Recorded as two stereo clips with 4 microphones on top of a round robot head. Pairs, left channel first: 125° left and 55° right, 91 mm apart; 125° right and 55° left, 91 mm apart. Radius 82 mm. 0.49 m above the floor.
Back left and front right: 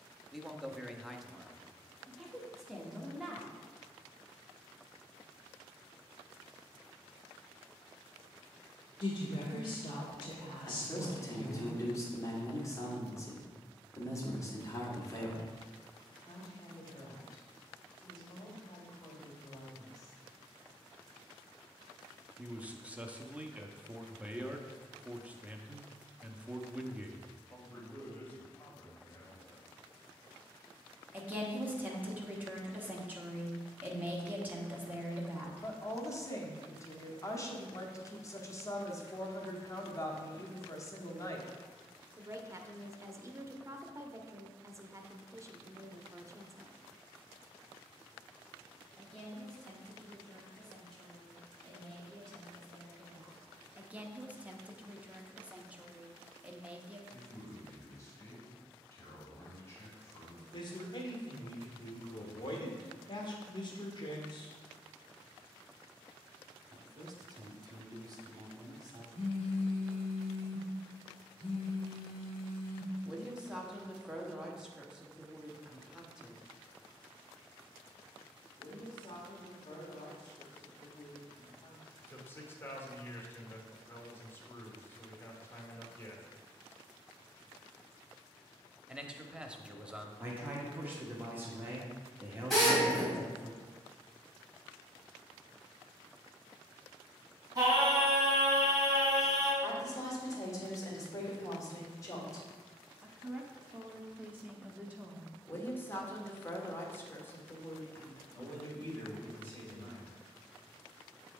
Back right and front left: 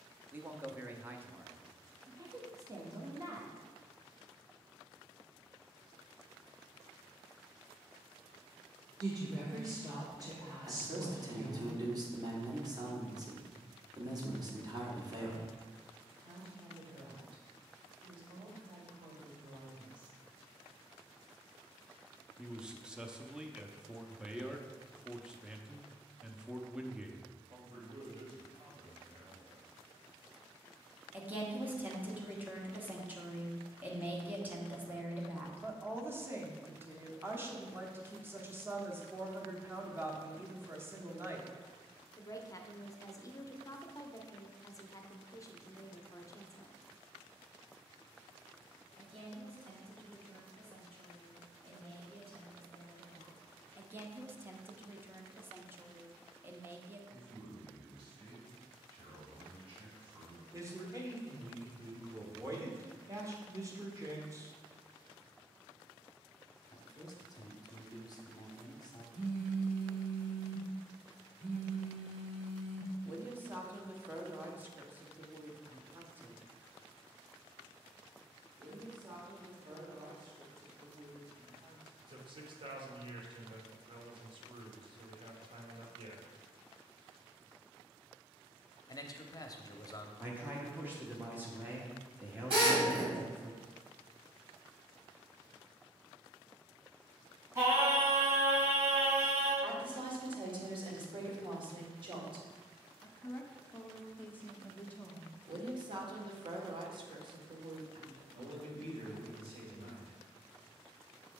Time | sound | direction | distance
0.3 | a man speaking | 30° left | 0.7 m
2.1 | a woman speaking | 30° left | 1.1 m
9.0 | a woman speaking | 90° left | 1.4 m
10.7 | a man speaking | 80° left | 1.8 m
16.1 | a woman speaking | 80° left | 2 m
22.4 | a man speaking | 10° right | 0.7 m
27.5 | a man speaking | 55° left | 2 m
31.1 | a woman speaking | straight ahead | 1.4 m
35.6 | a woman speaking | 105° left | 1.1 m
42.2 | a woman speaking | 95° right | 0.8 m
49.0 | a woman speaking | 40° left | 2.5 m
53.8 | a woman speaking | 10° left | 0.8 m
57.1 | a man speaking | 65° left | 2.5 m
60.5 | a man speaking | 105° left | 1.5 m
66.7 | a man speaking | 90° right | 1.3 m
69.1 | a phone buzzing | 125° left | 1.5 m
73.0 | a woman speaking | 15° left | 1.1 m
78.6 | a woman speaking | 80° left | 1.8 m
82.0 | a man speaking | 60° left | 1.3 m
88.9 | a man speaking | 130° right | 0.8 m
90.2 | a man speaking | straight ahead | 1.0 m
92.5 | a drill | 35° left | 3 m
97.5 | singing | 5° right | 3 m
99.6 | a woman speaking | 70° left | 2 m
103.0 | a woman speaking | 95° right | 0.7 m
105.5 | a woman speaking | 60° left | 1.3 m
108.3 | a man speaking | 50° left | 2.5 m